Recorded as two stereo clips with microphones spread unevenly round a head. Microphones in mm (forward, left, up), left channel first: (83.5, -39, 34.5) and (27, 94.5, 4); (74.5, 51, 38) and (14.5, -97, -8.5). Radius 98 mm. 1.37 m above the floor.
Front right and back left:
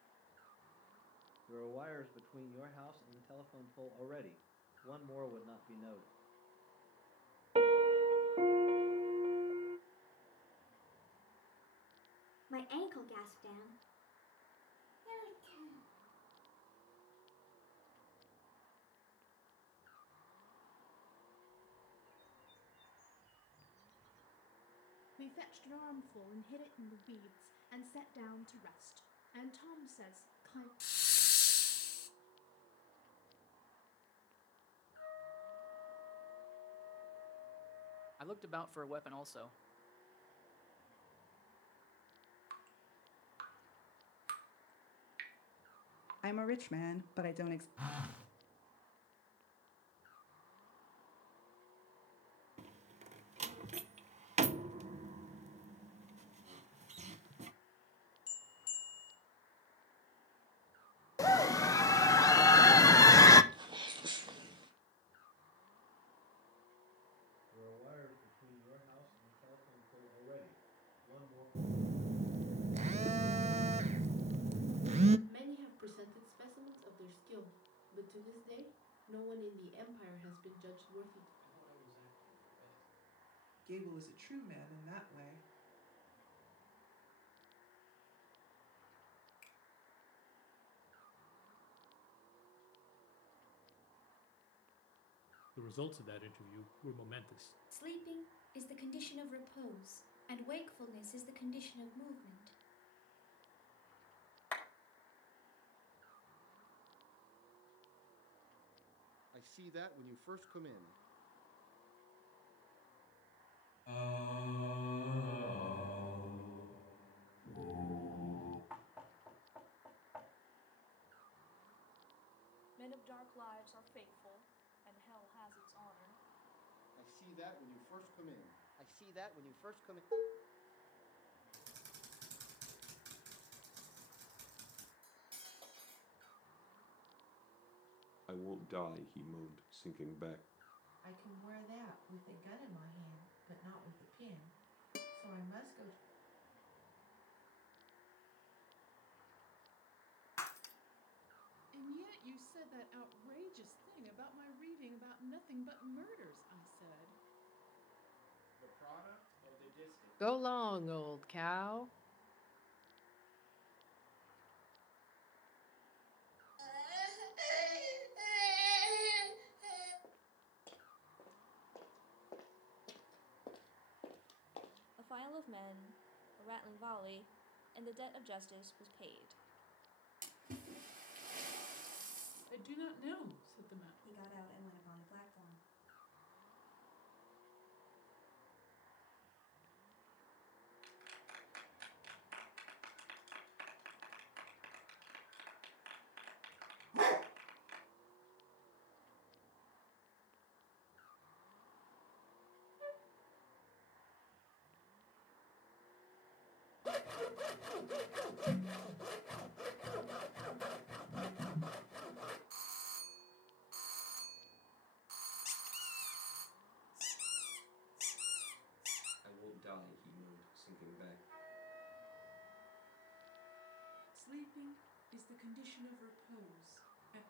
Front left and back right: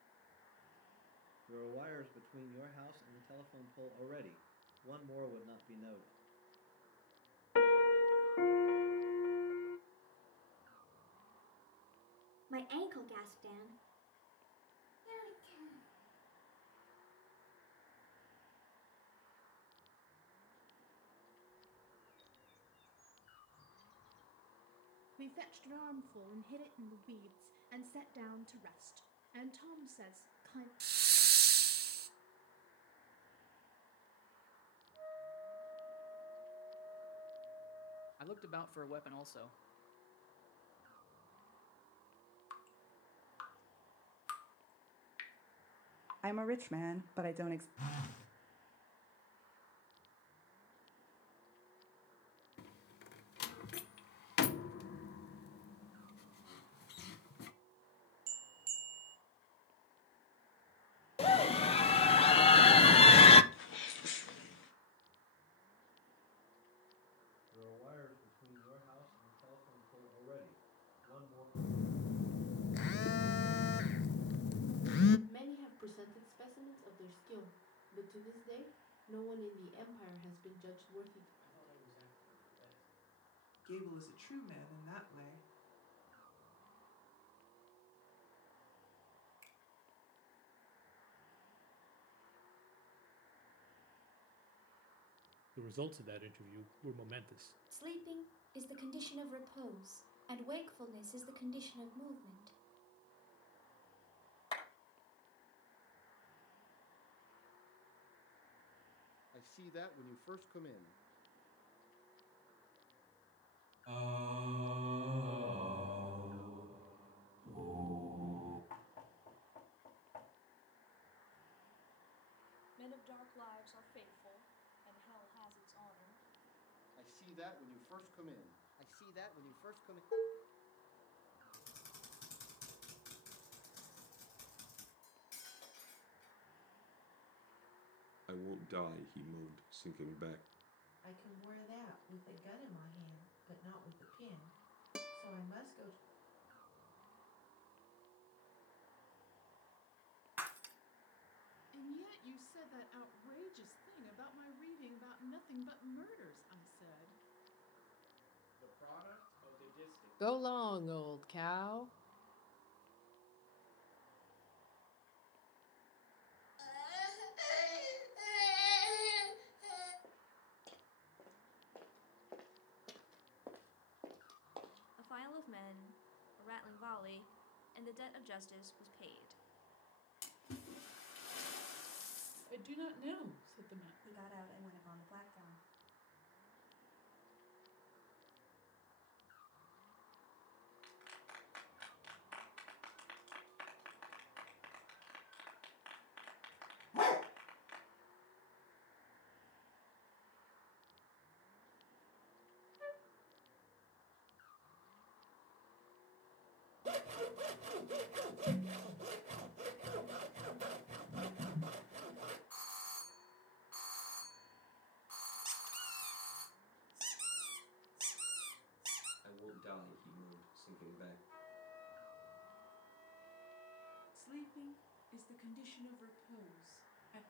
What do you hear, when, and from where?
1.5 s a man speaking: 160° right, 1.0 m
7.5 s a piano: 60° left, 0.7 m
12.5 s a woman speaking: 110° right, 1.1 m
15.1 s a child speaking: 60° left, 4 m
21.5 s a bird: 20° right, 3.5 m
25.2 s a woman speaking: 100° right, 0.7 m
30.8 s a hiss: 115° right, 0.8 m
34.9 s a flute: 140° left, 1.9 m
38.2 s a man speaking: 30° left, 0.8 m
42.5 s dripping: 100° left, 1.1 m
46.2 s a woman speaking: 45° right, 0.6 m
47.8 s a phone buzzing: 30° left, 1.5 m
52.6 s a door slam: 65° left, 0.6 m
58.3 s a bell: 95° right, 0.8 m
61.2 s a scream: 5° left, 1.1 m
63.5 s a sneeze: 60° left, 1.1 m
67.5 s a man speaking: 165° left, 5 m
71.5 s a phone buzzing: 60° left, 0.5 m
75.3 s a woman speaking: 140° left, 3 m
81.4 s a man speaking: 120° left, 7 m
83.7 s a woman speaking: 100° left, 3.5 m
89.4 s a finger snap: 35° right, 3.5 m
95.6 s a man speaking: 85° right, 0.6 m
97.7 s a woman speaking: 40° right, 2.5 m
104.5 s a clap: 10° left, 4.5 m
109.3 s a man speaking: 110° left, 0.7 m
113.9 s singing: 50° right, 2.5 m
118.7 s knocking: 25° left, 2.5 m
122.8 s a woman speaking: 10° left, 2 m
127.0 s a man speaking: 25° right, 2.5 m
128.8 s a man speaking: 35° left, 1.0 m
130.1 s dishes clattering: 50° left, 3.5 m
131.5 s typing on a keyboard: 115° left, 4.5 m
135.0 s cutlery clinking: 55° left, 3.5 m
138.3 s a man speaking: 155° right, 0.6 m
141.0 s a woman speaking: 125° left, 5.5 m
144.9 s a guitar: 35° right, 0.7 m
150.4 s breaking glass: 20° right, 1.6 m
151.7 s a woman speaking: 105° left, 1.1 m
158.6 s a man speaking: 125° left, 6 m
160.2 s a woman speaking: 10° left, 0.6 m
166.6 s a baby crying: 80° left, 1.9 m
170.0 s footsteps: 10° left, 4 m; by 174.9 s 50° right, 2 m
175.0 s a woman speaking: 60° left, 1.1 m
180.2 s a splash: 80° left, 3 m
182.5 s a woman speaking: 60° right, 1.6 m
184.0 s a woman speaking: 40° right, 3.5 m
190.8 s a clap: 155° left, 3 m
196.9 s a dog barking: 120° left, 2.5 m
202.8 s a flute: 165° left, 0.6 m
206.8 s scissors: 110° right, 1.1 m
212.5 s a doorbell: 150° left, 2.5 m
215.4 s a squeak: 40° right, 3 m
219.2 s a man speaking: 115° left, 5 m
221.3 s a flute: 145° left, 5 m
224.2 s a woman speaking: 120° left, 3 m